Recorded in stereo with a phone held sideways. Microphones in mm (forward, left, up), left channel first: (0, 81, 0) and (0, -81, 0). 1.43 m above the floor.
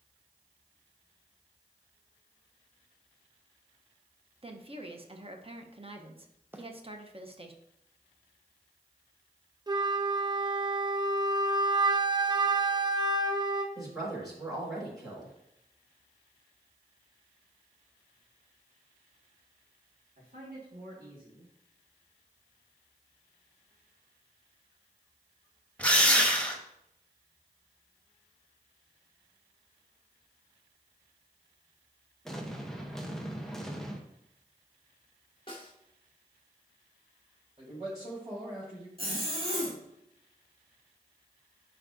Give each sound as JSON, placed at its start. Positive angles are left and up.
{"t": 4.4, "sound": "a woman speaking", "side_deg": -35, "distance_m": 0.9}
{"t": 6.5, "sound": "a bird", "side_deg": -15, "distance_m": 0.6}
{"t": 9.7, "sound": "a flute", "side_deg": -25, "distance_m": 0.7}
{"t": 13.8, "sound": "a woman speaking", "side_deg": -5, "distance_m": 4.0}
{"t": 20.2, "sound": "a man speaking", "side_deg": -65, "distance_m": 1.8}
{"t": 25.8, "sound": "a drill", "side_deg": 10, "distance_m": 1.0}
{"t": 32.2, "sound": "an explosion", "side_deg": 5, "distance_m": 0.9}
{"t": 35.5, "sound": "a snare drum", "side_deg": 30, "distance_m": 1.7}
{"t": 37.6, "sound": "a man speaking", "side_deg": -30, "distance_m": 3.0}
{"t": 39.0, "sound": "a zipper", "side_deg": -35, "distance_m": 4.0}